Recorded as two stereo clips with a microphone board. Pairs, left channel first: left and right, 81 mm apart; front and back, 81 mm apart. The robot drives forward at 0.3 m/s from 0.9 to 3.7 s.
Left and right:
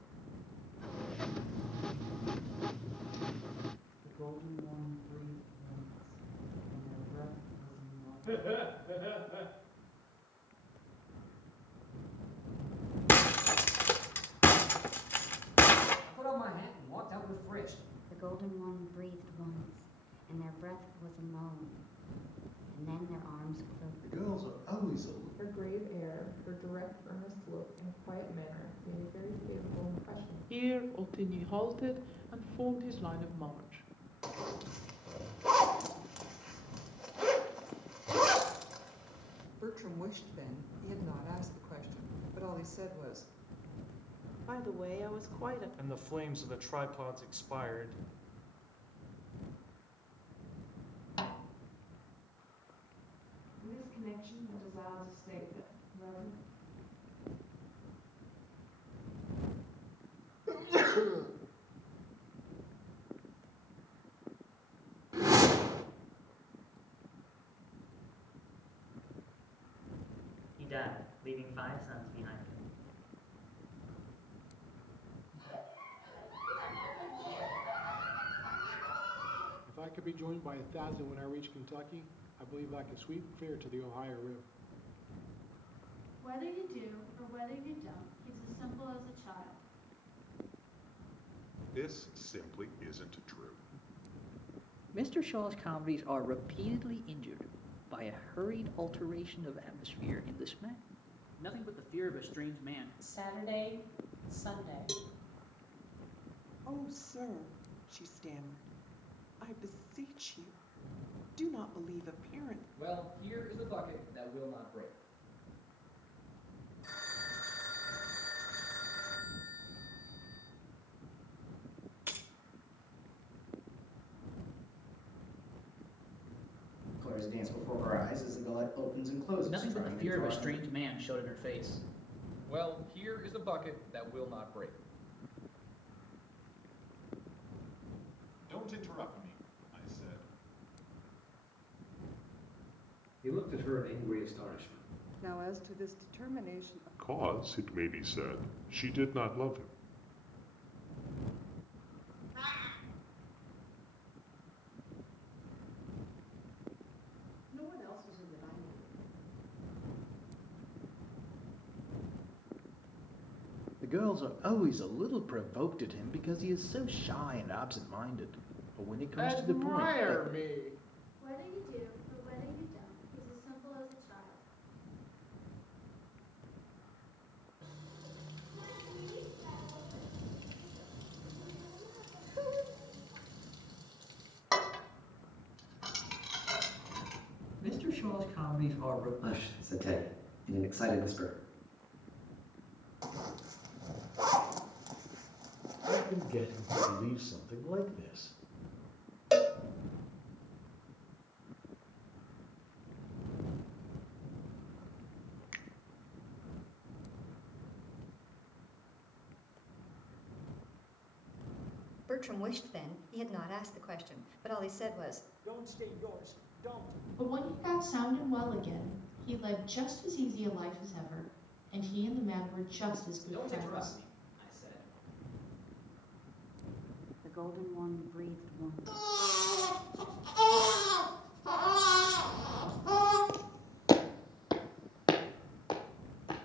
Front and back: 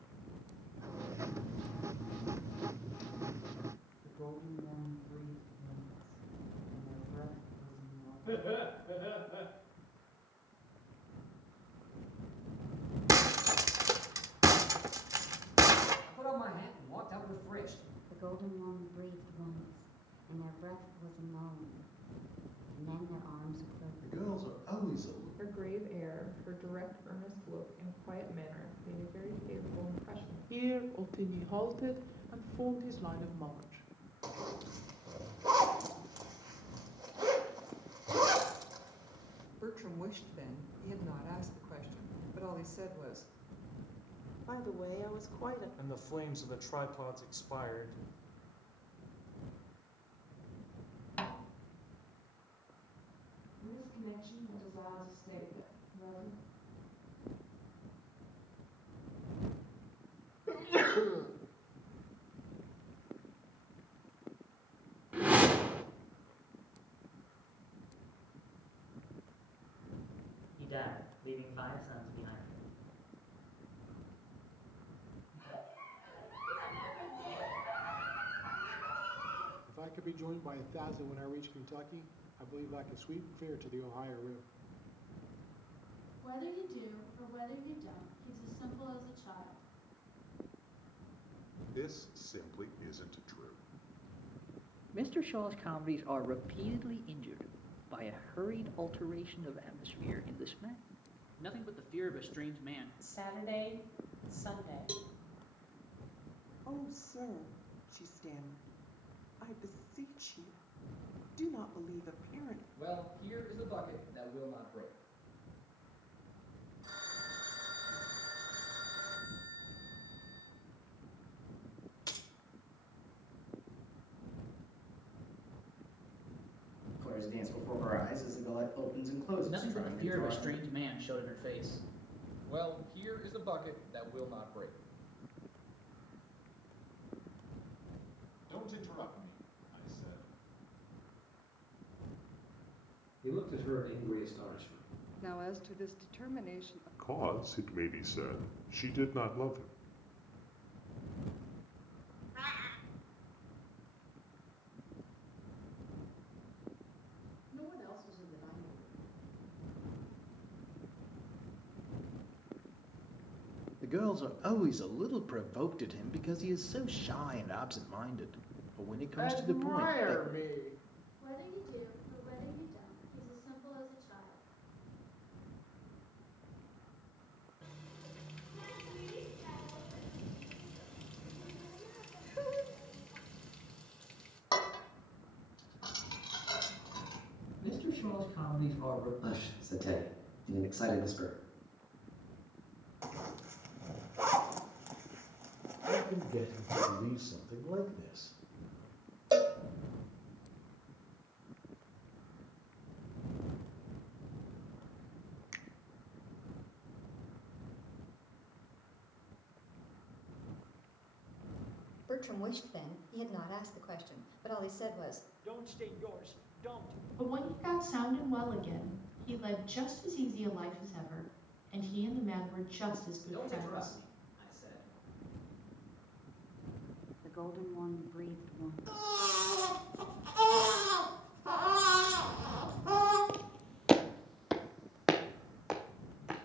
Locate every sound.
4.0 s a woman speaking: 50° left, 6 m
8.2 s laughter: 45° left, 5.5 m
13.1 s breaking glass: 150° left, 0.8 m
16.1 s a man speaking: 45° left, 4.5 m
18.1 s a woman speaking: straight behind, 2 m
24.0 s a man speaking: 45° left, 3.5 m
25.4 s a woman speaking: 110° left, 1.6 m
30.5 s a woman speaking: 160° right, 1.1 m
34.2 s a zipper: 175° right, 2.5 m
39.6 s a woman speaking: 130° right, 1.5 m
44.5 s a woman speaking: 20° right, 1.4 m
45.8 s a man speaking: 15° right, 1.2 m
51.2 s a snare drum: 70° left, 0.7 m
53.6 s a woman speaking: 20° left, 4.5 m
60.5 s a sneeze: 60° right, 1.8 m
65.1 s a whoosh: 115° right, 1.2 m
70.6 s a man speaking: 5° left, 5 m
75.3 s a giggle: 65° left, 2.5 m
79.7 s a man speaking: 145° right, 1.0 m
86.2 s a woman speaking: 20° left, 4 m
91.7 s a man speaking: 15° left, 1.2 m
94.9 s a man speaking: 150° right, 0.6 m
101.4 s a man speaking: 65° left, 1.0 m
103.0 s a woman speaking: 55° left, 3.5 m
104.9 s a cowbell: 165° right, 0.6 m
106.7 s a woman speaking: 5° right, 1.2 m
112.8 s a man speaking: 45° left, 6 m
116.8 s a phone ringing: 145° left, 2.5 m
122.1 s keys jangling: 30° right, 0.9 m
127.0 s a man speaking: 55° left, 4 m
129.5 s a man speaking: 170° left, 1.9 m
132.5 s a man speaking: 165° right, 1.7 m
138.5 s a man speaking: 5° left, 3 m
143.2 s a man speaking: 25° left, 5.5 m
145.2 s a woman speaking: 60° right, 0.8 m
147.0 s a man speaking: 20° right, 0.9 m
152.3 s a cat meowing: 120° right, 1.5 m
157.5 s a woman speaking: 40° left, 7 m
163.8 s a man speaking: 115° right, 0.7 m
169.2 s a woman speaking: 20° left, 1.6 m
171.2 s a woman speaking: 40° left, 7 m
177.6 s a running tap: 75° right, 1.3 m
184.5 s dishes clattering: 5° right, 3 m
187.6 s a man speaking: straight ahead, 5 m
189.2 s a man speaking: 25° left, 6.5 m
193.0 s a zipper: 120° right, 1.4 m
195.9 s a man speaking: 160° left, 1.2 m
199.3 s a cowbell: 175° right, 2.5 m
205.5 s a finger snap: 145° right, 0.6 m
212.1 s a woman speaking: 5° right, 1.8 m
215.4 s a man speaking: 105° right, 1.7 m
217.2 s a woman speaking: 75° left, 5 m
223.3 s a man speaking: 55° left, 7 m
227.2 s a woman speaking: 55° right, 1.1 m
228.9 s a baby crying: 120° left, 2.5 m
233.3 s footsteps: 55° left, 0.6 m; by 236.4 s 100° left, 1.9 m